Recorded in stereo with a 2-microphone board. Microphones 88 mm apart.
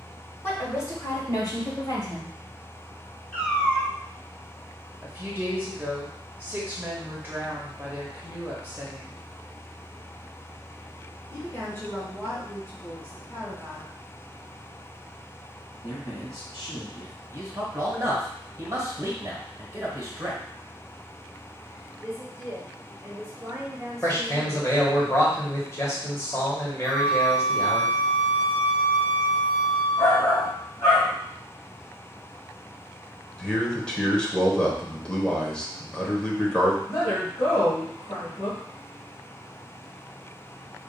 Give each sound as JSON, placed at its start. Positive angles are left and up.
{"t": 0.4, "sound": "a woman speaking", "side_deg": 30, "distance_m": 1.4}
{"t": 3.3, "sound": "a cat meowing", "side_deg": 15, "distance_m": 1.5}
{"t": 5.0, "sound": "a woman speaking", "side_deg": -25, "distance_m": 0.9}
{"t": 11.3, "sound": "a woman speaking", "side_deg": 25, "distance_m": 1.3}
{"t": 15.8, "sound": "a man speaking", "side_deg": 45, "distance_m": 1.8}
{"t": 17.3, "sound": "a man speaking", "side_deg": -35, "distance_m": 1.6}
{"t": 22.0, "sound": "a woman speaking", "side_deg": -30, "distance_m": 1.5}
{"t": 24.0, "sound": "a man speaking", "side_deg": 30, "distance_m": 1.4}
{"t": 26.8, "sound": "a flute", "side_deg": 50, "distance_m": 1.5}
{"t": 30.0, "sound": "a shout", "side_deg": 30, "distance_m": 1.4}
{"t": 33.4, "sound": "a man speaking", "side_deg": 10, "distance_m": 1.0}
{"t": 36.9, "sound": "a woman speaking", "side_deg": 45, "distance_m": 2.0}